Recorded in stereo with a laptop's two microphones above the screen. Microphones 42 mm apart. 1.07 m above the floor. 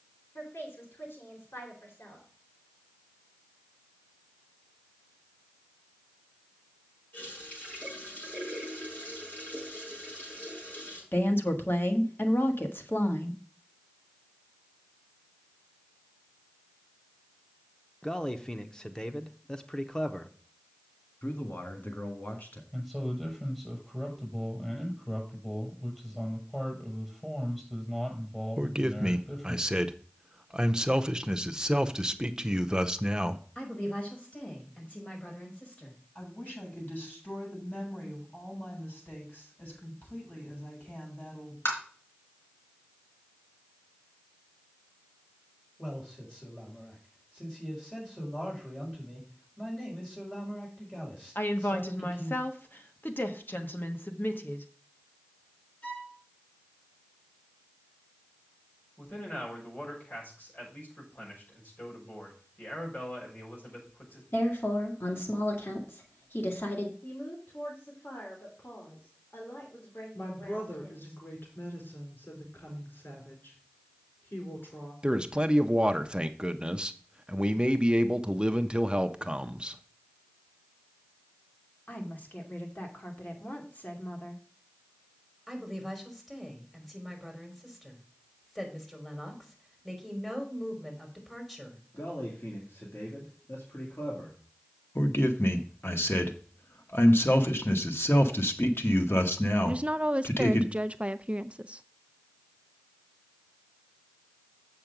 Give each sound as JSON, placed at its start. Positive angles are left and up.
{"t": 0.3, "sound": "a woman speaking", "side_deg": 85, "distance_m": 4.0}
{"t": 7.1, "sound": "a running tap", "side_deg": 45, "distance_m": 7.0}
{"t": 11.1, "sound": "a woman speaking", "side_deg": 65, "distance_m": 1.5}
{"t": 18.0, "sound": "a man speaking", "side_deg": 20, "distance_m": 0.7}
{"t": 21.2, "sound": "a man speaking", "side_deg": 55, "distance_m": 1.6}
{"t": 22.7, "sound": "a man speaking", "side_deg": 5, "distance_m": 6.5}
{"t": 28.6, "sound": "a man speaking", "side_deg": -15, "distance_m": 0.6}
{"t": 33.5, "sound": "a woman speaking", "side_deg": 35, "distance_m": 5.0}
{"t": 36.1, "sound": "a woman speaking", "side_deg": 45, "distance_m": 7.5}
{"t": 41.6, "sound": "tapping", "side_deg": 80, "distance_m": 4.0}
{"t": 45.8, "sound": "a man speaking", "side_deg": 25, "distance_m": 4.5}
{"t": 51.4, "sound": "a woman speaking", "side_deg": 60, "distance_m": 1.3}
{"t": 55.8, "sound": "a violin", "side_deg": 45, "distance_m": 7.0}
{"t": 59.0, "sound": "a man speaking", "side_deg": 50, "distance_m": 6.0}
{"t": 64.3, "sound": "a woman speaking", "side_deg": 80, "distance_m": 1.9}
{"t": 67.0, "sound": "a woman speaking", "side_deg": 70, "distance_m": 3.0}
{"t": 70.1, "sound": "a woman speaking", "side_deg": 70, "distance_m": 4.0}
{"t": 75.0, "sound": "a man speaking", "side_deg": -20, "distance_m": 0.7}
{"t": 81.9, "sound": "a woman speaking", "side_deg": 45, "distance_m": 2.5}
{"t": 85.5, "sound": "a woman speaking", "side_deg": 5, "distance_m": 4.0}
{"t": 91.9, "sound": "a man speaking", "side_deg": 70, "distance_m": 2.5}
{"t": 95.0, "sound": "a man speaking", "side_deg": 85, "distance_m": 1.1}
{"t": 99.7, "sound": "a woman speaking", "side_deg": -30, "distance_m": 0.5}